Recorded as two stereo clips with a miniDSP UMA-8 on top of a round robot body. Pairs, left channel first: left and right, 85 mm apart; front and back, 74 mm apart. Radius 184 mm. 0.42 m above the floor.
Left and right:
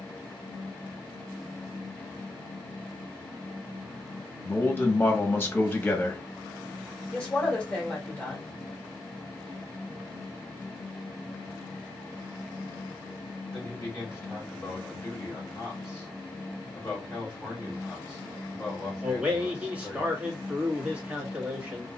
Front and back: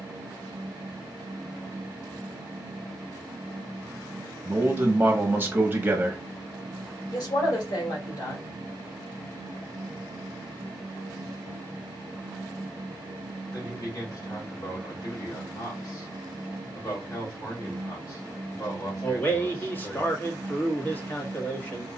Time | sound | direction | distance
4.4 | a man speaking | 140° left | 1.2 m
7.1 | a woman speaking | 15° left | 2.0 m
13.5 | a man speaking | 35° left | 2.5 m
19.0 | a man speaking | 30° right | 1.5 m